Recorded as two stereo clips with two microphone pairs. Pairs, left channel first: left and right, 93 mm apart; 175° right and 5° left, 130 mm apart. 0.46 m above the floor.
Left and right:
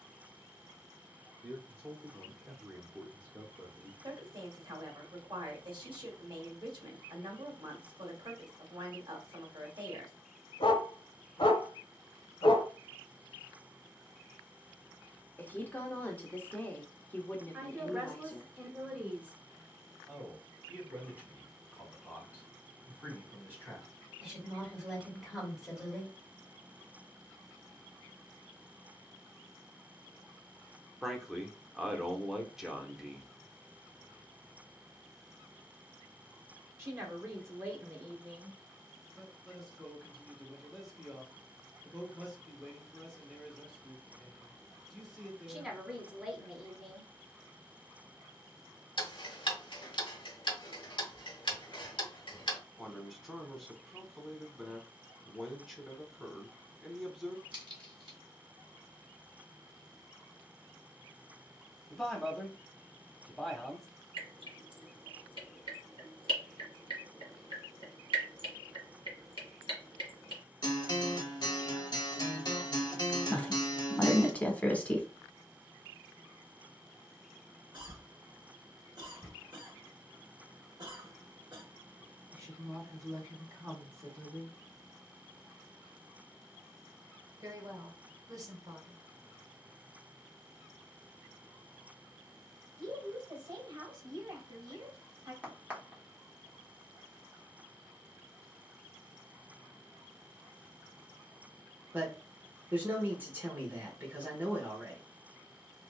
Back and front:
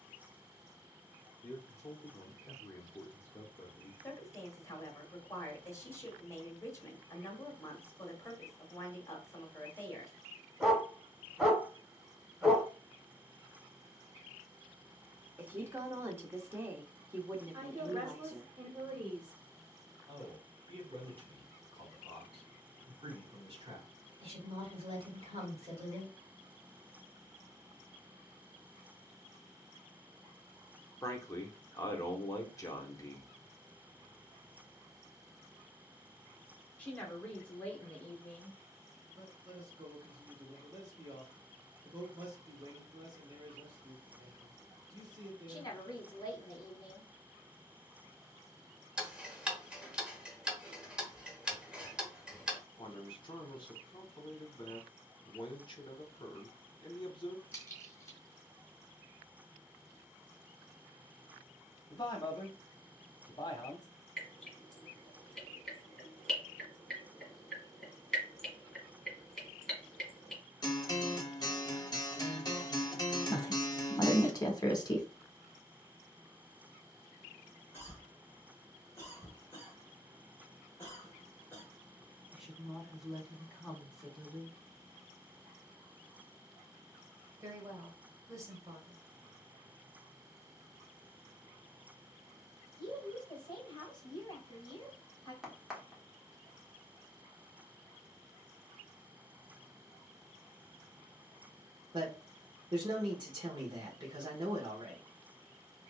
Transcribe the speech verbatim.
They are consulting on every important step, Bethany. Circumstances, however, required that she should remain in Richmond a number of months for the purpose of winding up some of her affairs. If he'd gone on to this day, he wouldn't have been any wiser. And ill at ease. Oh, he had read it to me, called the Fox, to free me from this trap. I should not have let him come, Cydele. Frankly, I don't like John Dee. She never reads late in the evening. Let, let us go. We'll continue the way. Let us be off. The boat must be waiting for us, and there is no sloop ahead. Do you see it there? She never reads late in the evening. When Nostromo had calculated that when it should have occurred, and he observed, "Goodbye, Mother. Goodbye, Hans." Nothing. Muttering it yeah, through his teeth. I should not have let him come, Cydele. Very well. Listen, Father. You lose the same house year after year? I... But there's no need to tell me that, because I know it already.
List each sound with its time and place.
1.4 s a man speaking: 130° right, 0.9 m
4.0 s a woman speaking: 110° right, 1.5 m
10.6 s a dog barking: 90° left, 1.0 m
15.4 s a woman speaking: 45° left, 0.8 m
17.5 s a woman speaking: 30° right, 1.0 m
20.1 s a man speaking: 25° right, 1.9 m
24.2 s a woman speaking: 10° right, 1.8 m
31.0 s a man speaking: 170° right, 0.8 m
36.8 s a woman speaking: 105° right, 1.4 m
39.2 s a man speaking: straight ahead, 1.4 m
45.5 s a woman speaking: 170° right, 1.2 m
49.0 s ticking: 90° left, 0.9 m
52.8 s a man speaking: 175° right, 1.1 m
57.5 s a crack: 110° right, 1.6 m
61.9 s a man speaking: 175° left, 0.9 m
64.2 s dripping: 85° right, 1.5 m
70.6 s a guitar: 130° left, 0.7 m
73.3 s a woman speaking: 155° left, 1.0 m
77.7 s a cough: 100° right, 1.5 m
82.3 s a woman speaking: 80° right, 1.6 m
87.4 s a woman speaking: 55° right, 1.6 m
92.8 s a woman speaking: 120° right, 1.8 m
95.4 s a crack: 70° right, 1.3 m
101.9 s a man speaking: 30° right, 1.0 m